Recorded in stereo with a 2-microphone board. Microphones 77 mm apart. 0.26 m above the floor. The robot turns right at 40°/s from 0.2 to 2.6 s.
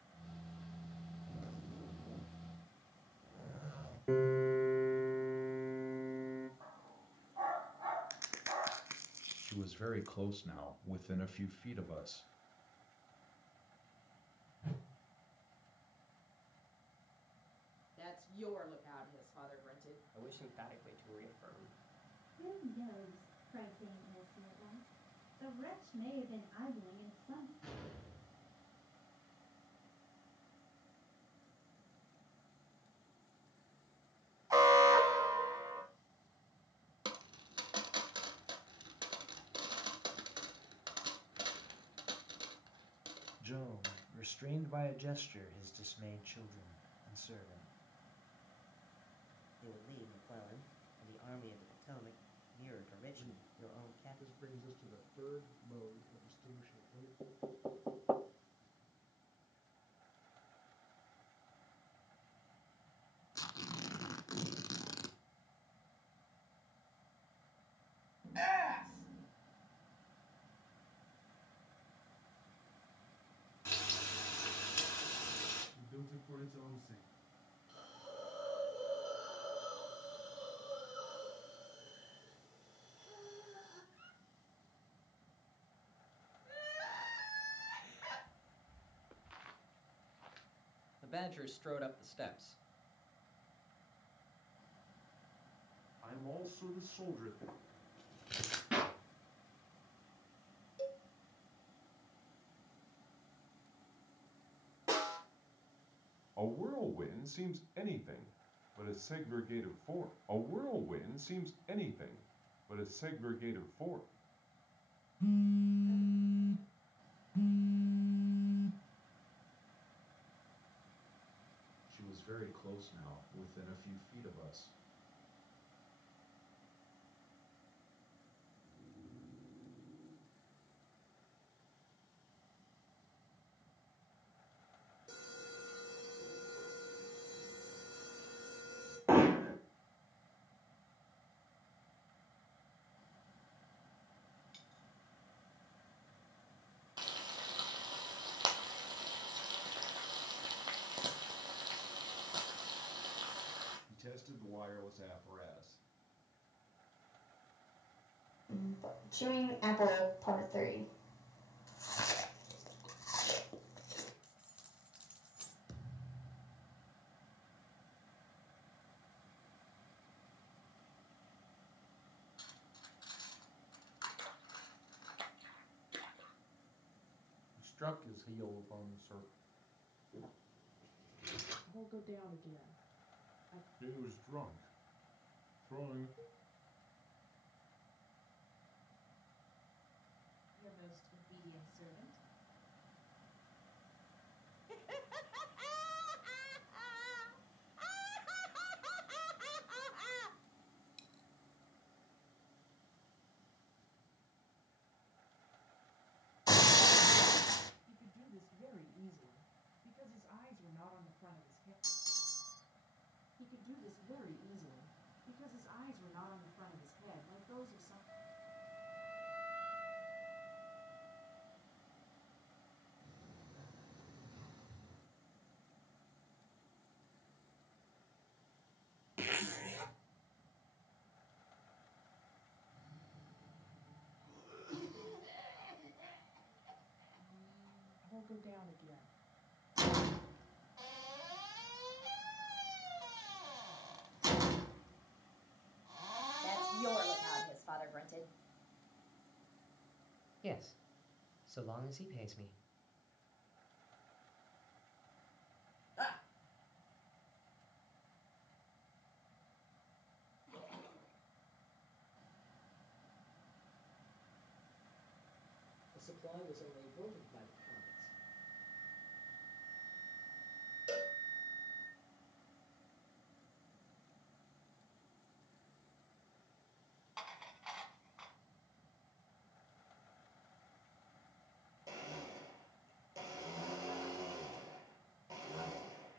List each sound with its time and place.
1.3 s a zipper: 10° right (ahead or behind), 1.4 m; by 4.0 s 20° right (ahead or behind), 1.4 m
4.1 s a piano: 10° right (ahead or behind), 0.8 m
6.6 s a dog barking: 80° right, 2 m
8.1 s a crack: 35° right (ahead or behind), 0.8 m
9.4 s a man speaking: 5° left (ahead or behind), 1.0 m
14.6 s a whoosh: 25° right (ahead or behind), 1.8 m
18.0 s a woman speaking: 15° left (ahead or behind), 3 m
20.1 s a man speaking: 30° right (ahead or behind), 1.5 m
22.4 s a woman speaking: 35° right (ahead or behind), 3 m
27.6 s an explosion: 10° left (ahead or behind), 3 m
34.5 s an alarm: 45° right (ahead or behind), 1.5 m
37.0 s a dropped coin: 85° right, 0.8 m
43.4 s a man speaking: 30° right (ahead or behind), 1.3 m
49.6 s a man speaking: 35° left (ahead or behind), 1.6 m
53.1 s a man speaking: 15° right (ahead or behind), 3.5 m
57.2 s knocking: 15° right (ahead or behind), 0.7 m
63.4 s tearing paper: 50° left (ahead or behind), 0.6 m
68.2 s a shout: 20° right (ahead or behind), 1.9 m
73.7 s frying: 30° left (ahead or behind), 3 m
75.8 s a man speaking: 20° right (ahead or behind), 4.5 m
77.7 s a hiss: 10° right (ahead or behind), 4 m
83.9 s a squeak: 25° right (ahead or behind), 1.3 m
86.5 s crying: 35° left (ahead or behind), 3 m
88.3 s footsteps: 35° right (ahead or behind), 0.9 m; by 90.5 s 5° right (ahead or behind), 2 m
91.0 s a man speaking: centre (ahead or behind), 1.3 m
96.0 s a man speaking: 25° right (ahead or behind), 2 m
97.4 s crumpling: 5° left (ahead or behind), 1.8 m
98.7 s a clap: 15° right (ahead or behind), 4 m
100.8 s a cowbell: 75° left (ahead or behind), 1.4 m
104.9 s a snare drum: 40° right (ahead or behind), 4.5 m
106.4 s a man speaking: 35° right (ahead or behind), 1.3 m
110.3 s a man speaking: 35° right (ahead or behind), 1.2 m
115.2 s a phone buzzing: 30° left (ahead or behind), 1.0 m
121.9 s a man speaking: 60° right (ahead or behind), 3 m
128.6 s snoring: 35° right (ahead or behind), 3.5 m
135.1 s an alarm: 65° right (ahead or behind), 3 m
139.1 s hammering: 30° right (ahead or behind), 2 m
144.5 s a dropped coin: 5° right (ahead or behind), 3.5 m
147.0 s frying: 65° right (ahead or behind), 1.6 m
153.9 s a man speaking: 45° right (ahead or behind), 2.0 m
158.5 s chewing: 45° left (ahead or behind), 1.1 m
164.2 s keys jangling: 15° right (ahead or behind), 1.9 m
165.7 s a thud: 50° right (ahead or behind), 1.3 m
172.4 s cutlery clinking: 70° left (ahead or behind), 1.5 m
174.2 s a splash: 85° right, 1.5 m
177.6 s a man speaking: 30° right (ahead or behind), 1.6 m
180.1 s crumpling: 25° right (ahead or behind), 4.5 m
181.7 s a woman speaking: 45° right (ahead or behind), 3.5 m
183.8 s a man speaking: 35° right (ahead or behind), 1.3 m
186.2 s a cowbell: 40° right (ahead or behind), 4.5 m
190.5 s a woman speaking: 40° right (ahead or behind), 5 m
194.7 s laughter: 5° left (ahead or behind), 1.2 m
201.0 s a dropped coin: 10° left (ahead or behind), 0.8 m
206.5 s breaking glass: 55° left (ahead or behind), 1.0 m
207.9 s a woman speaking: 35° right (ahead or behind), 4 m
211.8 s a bell: 50° left (ahead or behind), 1.5 m
213.4 s a woman speaking: 50° right (ahead or behind), 2.5 m
218.1 s a flute: 15° right (ahead or behind), 0.8 m
223.0 s a sliding door: 75° right (ahead or behind), 2.0 m
229.2 s a zipper: 30° right (ahead or behind), 0.7 m
232.7 s a cough: 55° right (ahead or behind), 2.5 m
238.0 s a woman speaking: 35° right (ahead or behind), 1.3 m
239.8 s a door slam: 50° right (ahead or behind), 1.6 m
246.4 s a woman speaking: 30° left (ahead or behind), 1.5 m
250.4 s a man speaking: centre (ahead or behind), 1.2 m
256.0 s a shout: 35° left (ahead or behind), 1.8 m
260.5 s a splash: 25° left (ahead or behind), 2 m
265.9 s a man speaking: 10° left (ahead or behind), 4.5 m
267.6 s a flute: 55° right (ahead or behind), 1.1 m
270.9 s a cowbell: 15° right (ahead or behind), 1.5 m
277.2 s dishes clattering: 5° right (ahead or behind), 1.5 m
281.9 s a blender: 45° right (ahead or behind), 3 m